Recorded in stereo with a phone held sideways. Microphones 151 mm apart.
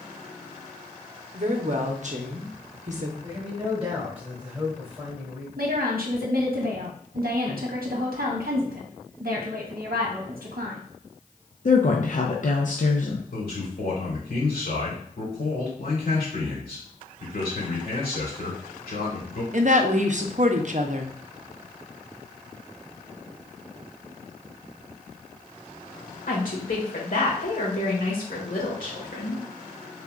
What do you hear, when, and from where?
1.3 s a woman speaking: 55° right (ahead or behind), 0.8 m
3.2 s a man speaking: 15° right (ahead or behind), 2 m
5.6 s a woman speaking: 70° right (ahead or behind), 0.9 m
11.7 s a woman speaking: 60° left (ahead or behind), 0.5 m
13.3 s a man speaking: 85° left, 2 m
19.5 s a woman speaking: 55° right (ahead or behind), 0.5 m
26.3 s a woman speaking: 65° left (ahead or behind), 1.7 m